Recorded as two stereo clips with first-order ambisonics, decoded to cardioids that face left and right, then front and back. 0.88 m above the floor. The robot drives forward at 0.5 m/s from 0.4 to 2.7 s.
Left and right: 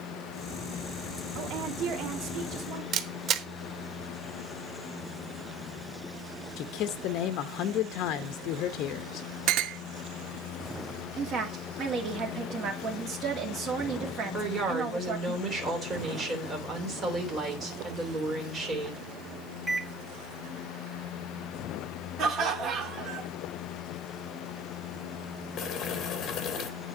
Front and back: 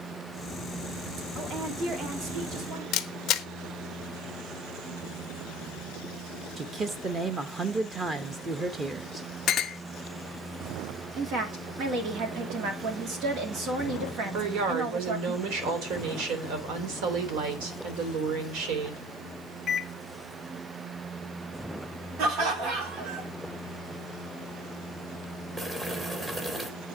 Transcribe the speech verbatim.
Oh, Aunt, dear Aunt, Steve just wanted... She kissed the name a hundred times through her tears. In fact, my lady had picked him up when he stood in sore need of friends. Her yard was a gnomish alternation of unsullied light and alluring shade.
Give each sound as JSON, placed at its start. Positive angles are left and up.
{"t": 1.4, "sound": "a woman speaking", "azimuth_deg": -115, "distance_m": 1.8}
{"t": 2.9, "sound": "a camera shutter", "azimuth_deg": -40, "distance_m": 0.7}
{"t": 6.6, "sound": "a man speaking", "azimuth_deg": 110, "distance_m": 0.7}
{"t": 9.5, "sound": "a clink", "azimuth_deg": -60, "distance_m": 0.6}
{"t": 11.2, "sound": "a woman speaking", "azimuth_deg": -140, "distance_m": 2.0}
{"t": 14.3, "sound": "a woman speaking", "azimuth_deg": -160, "distance_m": 2.5}
{"t": 19.7, "sound": "a microwave", "azimuth_deg": -15, "distance_m": 0.6}
{"t": 22.2, "sound": "laughter", "azimuth_deg": -145, "distance_m": 2.0}
{"t": 25.6, "sound": "boiling", "azimuth_deg": 115, "distance_m": 1.2}